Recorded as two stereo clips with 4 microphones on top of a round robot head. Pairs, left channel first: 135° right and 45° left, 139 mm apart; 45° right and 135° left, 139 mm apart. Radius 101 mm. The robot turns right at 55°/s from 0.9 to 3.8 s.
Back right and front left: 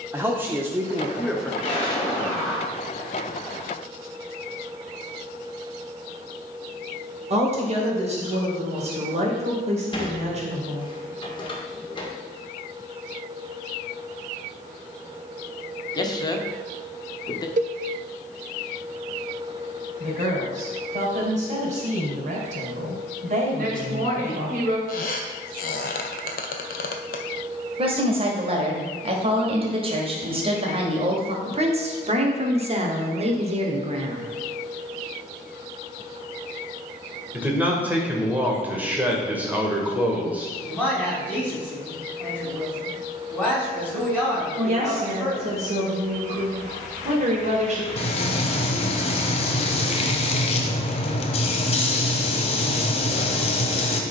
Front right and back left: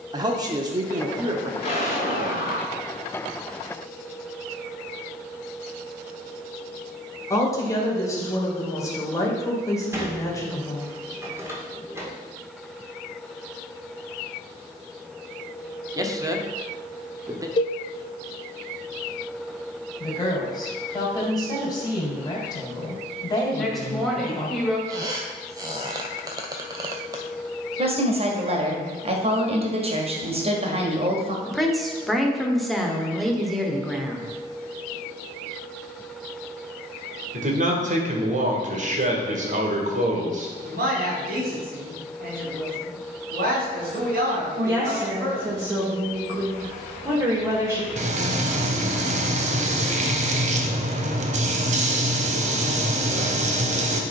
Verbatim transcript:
I hope she is. We can look. Come here, friend. Altogether, this is one of the most delightful places imaginable. Yes, sir. The, the girls felt that instead of seeing the rectangle, they Next morning, he wrote. Thrusting aside the letter, I followed into the church and stood behind the old father. The prince sprang from the saddle and laid his ear to the ground. It did not take him long to shed his outer clothes. You might have decency, answered Wilson. You asked us who we are. Yes, sir, said Sylvia meekly, wondering whether she...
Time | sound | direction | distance
0.1 | a man speaking | 105° left | 1.0 m
1.6 | an explosion | 90° right | 2.5 m
7.3 | a woman speaking | 20° left | 2.5 m
9.9 | a sliding door | 165° right | 1.6 m
15.9 | a man speaking | 175° right | 1.0 m
17.6 | a cowbell | 15° left | 0.6 m
20.0 | a woman speaking | 15° left | 3 m
23.5 | a woman speaking | 45° left | 2.5 m
24.9 | a squeak | 160° right | 0.6 m
27.8 | a woman speaking | 95° left | 1.8 m
31.4 | a woman speaking | 45° left | 1.5 m
37.3 | a man speaking | 125° left | 1.8 m
40.6 | a man speaking | 150° left | 3.5 m
44.6 | a woman speaking | 65° left | 1.8 m
48.0 | frying | 175° left | 0.7 m